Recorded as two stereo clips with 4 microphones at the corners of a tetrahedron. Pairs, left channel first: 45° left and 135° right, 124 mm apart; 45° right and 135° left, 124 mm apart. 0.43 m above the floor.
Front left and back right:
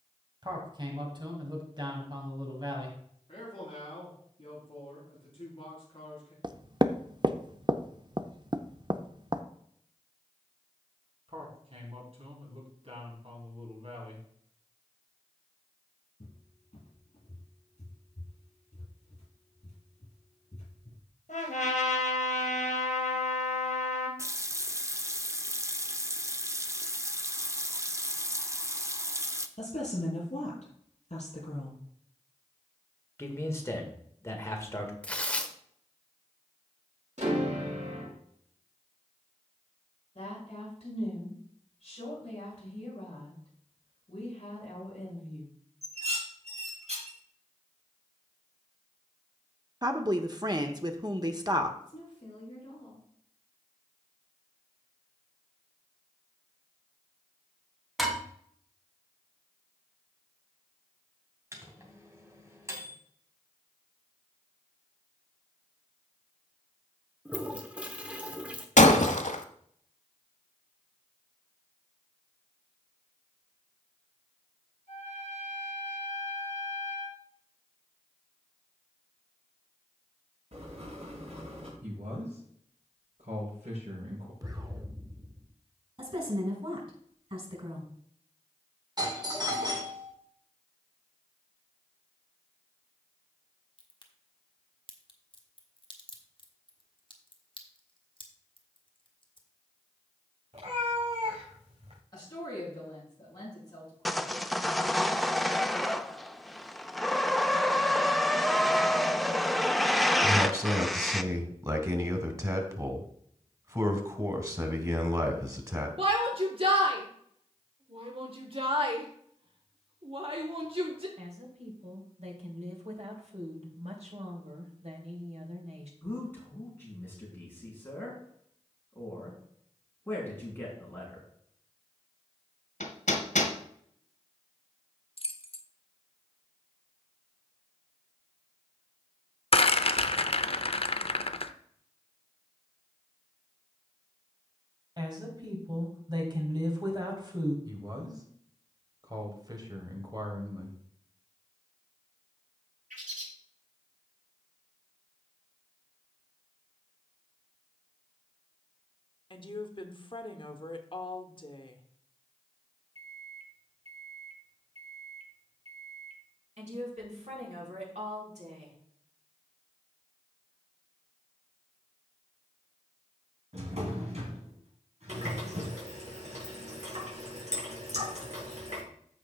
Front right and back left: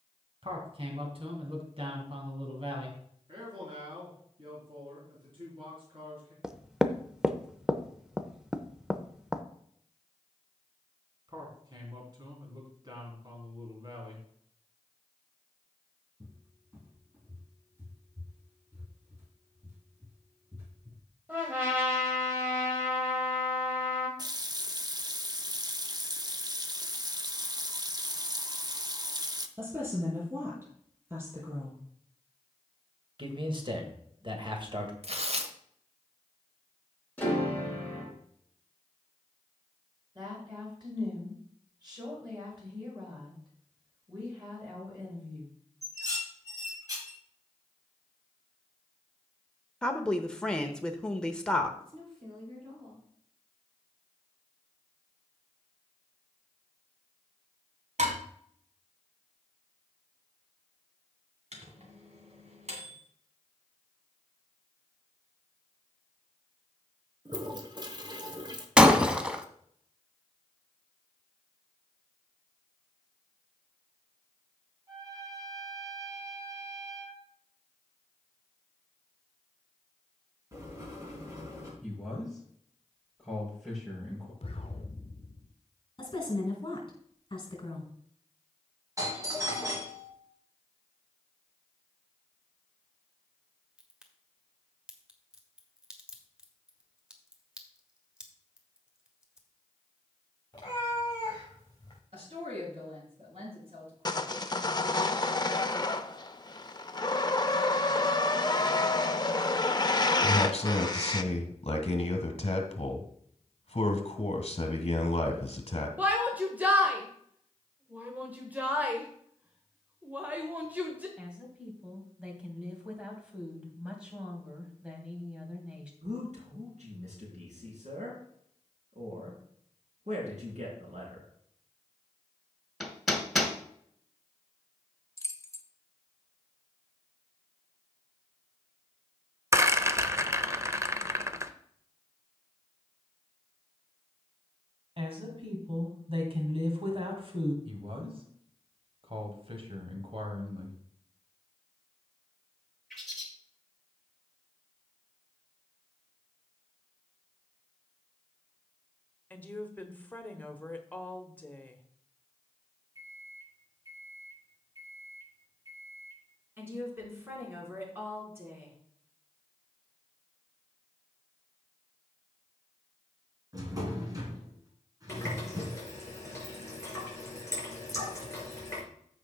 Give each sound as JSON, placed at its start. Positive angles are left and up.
{"t": 0.4, "sound": "a man speaking", "azimuth_deg": 175, "distance_m": 2.5}
{"t": 3.3, "sound": "a man speaking", "azimuth_deg": 90, "distance_m": 4.0}
{"t": 6.4, "sound": "knocking", "azimuth_deg": -145, "distance_m": 0.6}
{"t": 11.3, "sound": "a man speaking", "azimuth_deg": -170, "distance_m": 4.0}
{"t": 16.2, "sound": "a cupboard door", "azimuth_deg": 70, "distance_m": 5.0}
{"t": 21.3, "sound": "a trumpet", "azimuth_deg": 60, "distance_m": 2.0}
{"t": 24.2, "sound": "a running tap", "azimuth_deg": 165, "distance_m": 0.7}
{"t": 29.6, "sound": "a woman speaking", "azimuth_deg": 65, "distance_m": 6.0}
{"t": 33.2, "sound": "a man speaking", "azimuth_deg": 105, "distance_m": 1.8}
{"t": 35.0, "sound": "tearing paper", "azimuth_deg": 125, "distance_m": 1.0}
{"t": 37.2, "sound": "a piano", "azimuth_deg": -125, "distance_m": 5.0}
{"t": 40.1, "sound": "a woman speaking", "azimuth_deg": 80, "distance_m": 6.0}
{"t": 45.8, "sound": "dishes clattering", "azimuth_deg": -165, "distance_m": 4.0}
{"t": 49.8, "sound": "a woman speaking", "azimuth_deg": -125, "distance_m": 0.9}
{"t": 51.8, "sound": "a woman speaking", "azimuth_deg": 90, "distance_m": 6.0}
{"t": 58.0, "sound": "dishes clattering", "azimuth_deg": 135, "distance_m": 1.5}
{"t": 61.5, "sound": "a microwave", "azimuth_deg": 155, "distance_m": 2.5}
{"t": 67.2, "sound": "a toilet flushing", "azimuth_deg": 150, "distance_m": 1.2}
{"t": 68.8, "sound": "breaking glass", "azimuth_deg": 55, "distance_m": 0.8}
{"t": 74.9, "sound": "a trumpet", "azimuth_deg": 75, "distance_m": 3.5}
{"t": 80.5, "sound": "writing", "azimuth_deg": -160, "distance_m": 4.5}
{"t": 81.8, "sound": "a man speaking", "azimuth_deg": -145, "distance_m": 6.0}
{"t": 84.4, "sound": "an explosion", "azimuth_deg": -80, "distance_m": 1.3}
{"t": 86.0, "sound": "a woman speaking", "azimuth_deg": -95, "distance_m": 4.0}
{"t": 89.0, "sound": "a doorbell", "azimuth_deg": -175, "distance_m": 2.5}
{"t": 93.8, "sound": "a crack", "azimuth_deg": 55, "distance_m": 1.6}
{"t": 100.5, "sound": "a cat meowing", "azimuth_deg": -105, "distance_m": 4.5}
{"t": 102.1, "sound": "a woman speaking", "azimuth_deg": 100, "distance_m": 6.5}
{"t": 104.0, "sound": "sawing", "azimuth_deg": -45, "distance_m": 0.6}
{"t": 110.2, "sound": "a man speaking", "azimuth_deg": -75, "distance_m": 1.8}
{"t": 116.0, "sound": "a shout", "azimuth_deg": -155, "distance_m": 1.2}
{"t": 121.2, "sound": "a woman speaking", "azimuth_deg": -145, "distance_m": 3.0}
{"t": 126.0, "sound": "a man speaking", "azimuth_deg": 120, "distance_m": 4.5}
{"t": 132.8, "sound": "hammering", "azimuth_deg": 45, "distance_m": 1.5}
{"t": 135.2, "sound": "keys jangling", "azimuth_deg": 15, "distance_m": 0.8}
{"t": 139.5, "sound": "a rattle", "azimuth_deg": 75, "distance_m": 0.6}
{"t": 145.0, "sound": "a woman speaking", "azimuth_deg": 170, "distance_m": 3.0}
{"t": 147.7, "sound": "a man speaking", "azimuth_deg": 170, "distance_m": 2.0}
{"t": 152.9, "sound": "a bird", "azimuth_deg": -135, "distance_m": 4.0}
{"t": 159.3, "sound": "a woman speaking", "azimuth_deg": 25, "distance_m": 1.1}
{"t": 162.9, "sound": "a microwave", "azimuth_deg": -165, "distance_m": 1.7}
{"t": 166.6, "sound": "a woman speaking", "azimuth_deg": -155, "distance_m": 4.5}
{"t": 173.5, "sound": "a drawer", "azimuth_deg": -165, "distance_m": 2.5}
{"t": 175.1, "sound": "a running tap", "azimuth_deg": -110, "distance_m": 4.0}